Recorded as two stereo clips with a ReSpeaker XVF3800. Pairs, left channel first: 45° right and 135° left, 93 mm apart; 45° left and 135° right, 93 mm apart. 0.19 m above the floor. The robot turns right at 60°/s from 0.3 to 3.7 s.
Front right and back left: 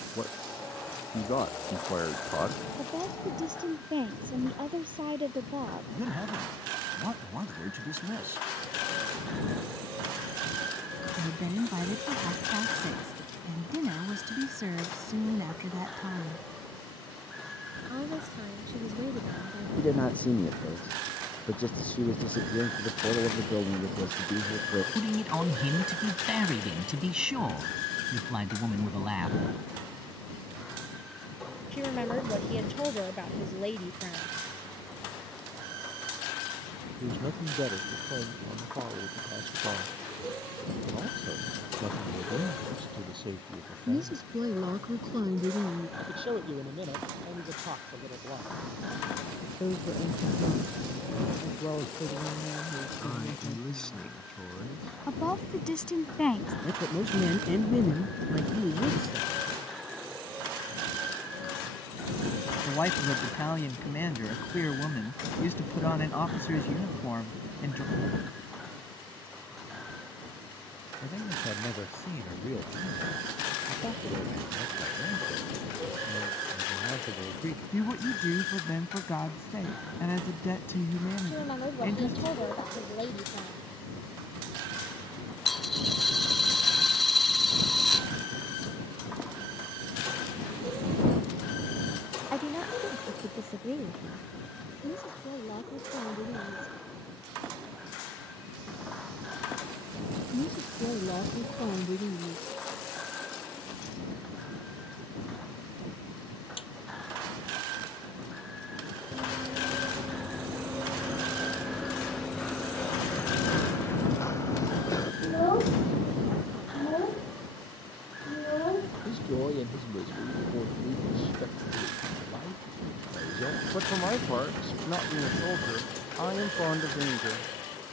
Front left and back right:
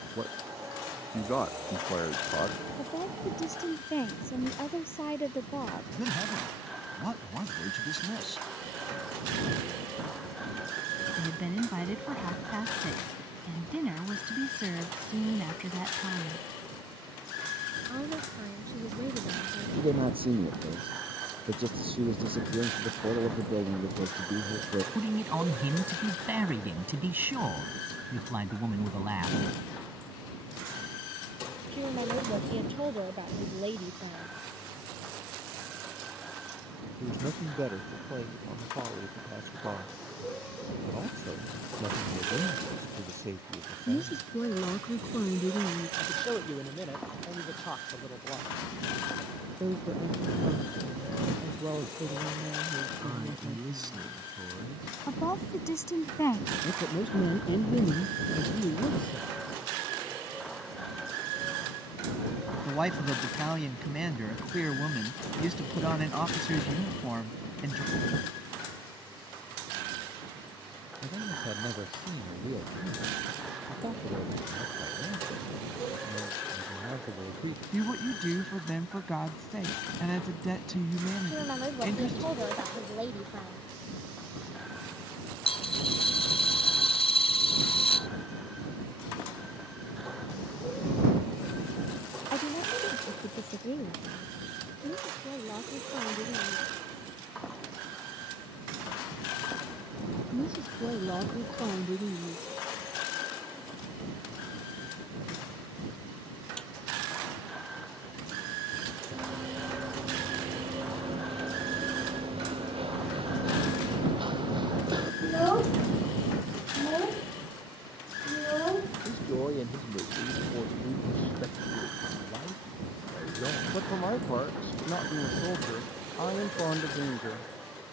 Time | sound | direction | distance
0.1 | a man speaking | 95° right | ?
2.8 | a woman speaking | 55° left | ?
5.9 | a man speaking | 135° left | ?
11.2 | a woman speaking | 160° left | ?
17.9 | a woman speaking | straight behind | ?
19.8 | a man speaking | 120° right | ?
24.9 | a man speaking | 160° right | ?
31.7 | a woman speaking | 130° right | ?
37.0 | a man speaking | 165° left | ?
43.9 | a woman speaking | 100° left | ?
46.0 | a man speaking | 130° left | ?
49.6 | a woman speaking | 90° right | ?
53.0 | a man speaking | 125° right | ?
55.1 | a woman speaking | 25° left | ?
56.6 | a man speaking | 45° left | ?
62.6 | a man speaking | 60° right | ?
71.0 | a man speaking | 105° right | ?
77.7 | a woman speaking | 35° right | ?
81.3 | a woman speaking | 60° right | ?
85.5 | a dropped coin | 45° left | ?
92.3 | a woman speaking | 50° left | ?
94.8 | a woman speaking | 40° right | ?
100.3 | a woman speaking | 55° right | ?
106.6 | a snare drum | 35° right | ?
109.1 | running footsteps | 170° right | ?
115.2 | a child speaking | 45° right | ?
119.0 | a man speaking | 30° right | ?
123.7 | a man speaking | 15° left | ?